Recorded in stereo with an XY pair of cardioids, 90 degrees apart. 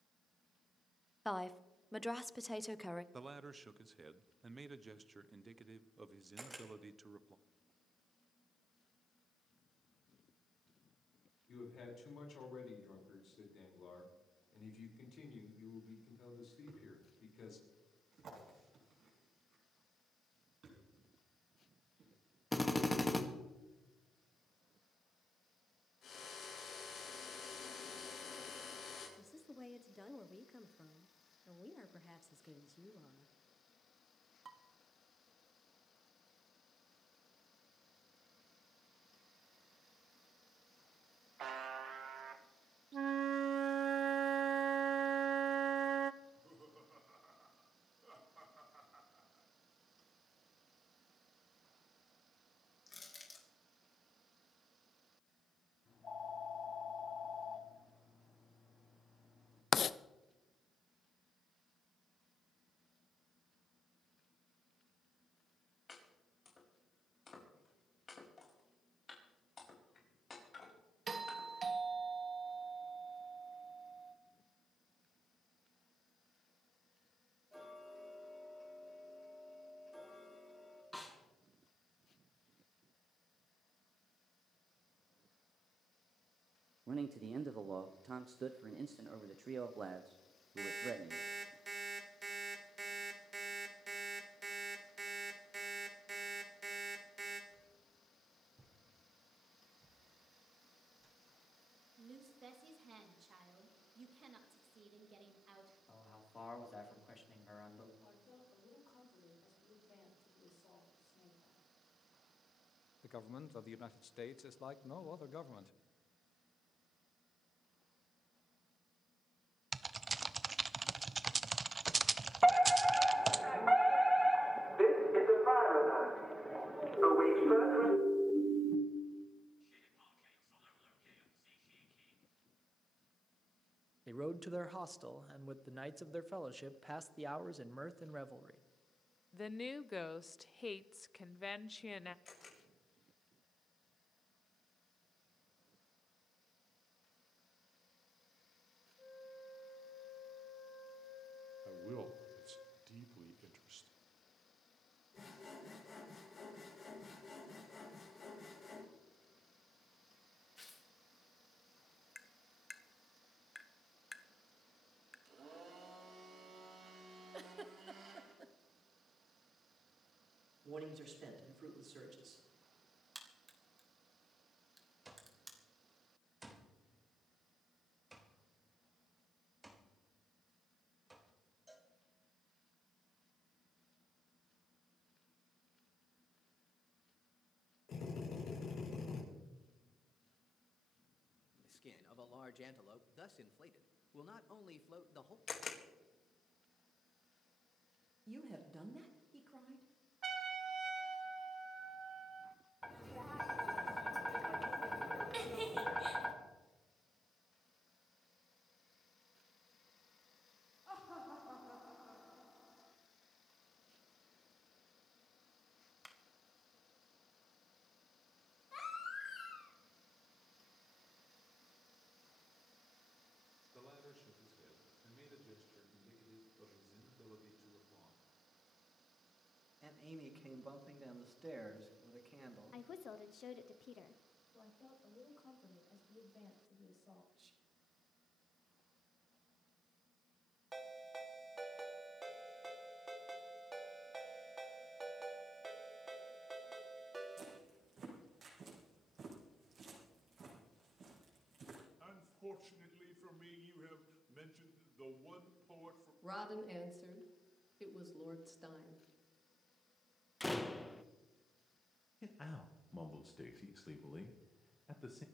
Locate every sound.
1.2 s a woman speaking: straight ahead, 0.8 m
3.1 s a man speaking: 35° right, 0.9 m
6.4 s a camera shutter: 30° right, 4.5 m
11.5 s a man speaking: 60° left, 5.5 m
16.7 s a thud: 70° right, 5.5 m
22.5 s a drill: 10° left, 2 m
26.0 s a drill: 70° left, 8.5 m
29.2 s a woman speaking: 10° left, 1.0 m
34.5 s dishes clattering: 55° right, 2 m
41.4 s a buzzer: 70° right, 1.1 m
42.9 s a flute: 65° right, 0.7 m
46.2 s laughter: 35° right, 5 m
52.9 s crushing: 25° left, 4 m
55.9 s a phone ringing: 45° left, 6 m
59.7 s writing: 55° left, 0.5 m
65.9 s chopping: 40° left, 5 m
71.1 s a doorbell: 45° right, 1.5 m
77.5 s ticking: 5° right, 5 m
80.9 s a snare drum: straight ahead, 6.5 m
86.9 s a man speaking: 50° right, 0.8 m
90.6 s an alarm clock: 30° right, 3.5 m
97.5 s a whoosh: 30° right, 5 m
102.0 s a woman speaking: 55° right, 3 m
105.9 s a man speaking: 30° left, 4 m
108.0 s a woman speaking: 60° left, 5.5 m
113.0 s a man speaking: 55° left, 0.8 m
119.7 s typing on a keyboard: 35° right, 0.6 m
122.4 s a fire alarm: 15° right, 1.6 m
127.0 s a siren: 5° left, 2 m
129.6 s whispering: 25° left, 7 m
134.1 s a man speaking: 15° right, 0.9 m
139.3 s a woman speaking: 25° left, 0.6 m
142.2 s a camera shutter: 45° left, 6.5 m
149.0 s a flute: 35° left, 2.5 m
151.7 s a man speaking: 65° right, 1.1 m
155.1 s sawing: 40° left, 8 m
160.6 s tearing paper: 15° left, 3 m
162.2 s tapping: 10° left, 0.9 m
165.2 s a blender: 65° right, 5 m
167.3 s a giggle: 40° right, 0.9 m
170.6 s a man speaking: 60° right, 5 m
173.2 s a crack: 20° right, 3 m
175.1 s an alarm clock: 25° right, 3 m
181.7 s a cowbell: 15° right, 2.5 m
187.9 s a drill: 65° left, 8 m
191.6 s a man speaking: 40° left, 1.3 m
195.5 s a camera shutter: 55° left, 2 m
198.3 s a woman speaking: 20° right, 1.8 m
200.2 s a trumpet: 65° right, 2.5 m
202.8 s tapping: 5° right, 3 m
205.3 s a giggle: 30° right, 3.5 m
210.9 s laughter: 5° left, 2.5 m
216.1 s a clap: 10° right, 1.9 m
218.7 s a baby crying: 50° left, 3.5 m
223.7 s a man speaking: 20° right, 4 m
229.8 s a man speaking: 25° right, 3 m
232.7 s a woman speaking: 55° left, 0.8 m
234.5 s a woman speaking: 30° left, 9.5 m
237.4 s whispering: 45° right, 2 m
240.7 s a ringtone: 30° right, 2.5 m
247.4 s footsteps: 60° right, 5.5 m
252.0 s a man speaking: 20° right, 2.5 m
256.2 s a woman speaking: 5° right, 3 m
260.4 s a door slam: 10° left, 1.2 m
262.2 s a man speaking: 15° left, 1.5 m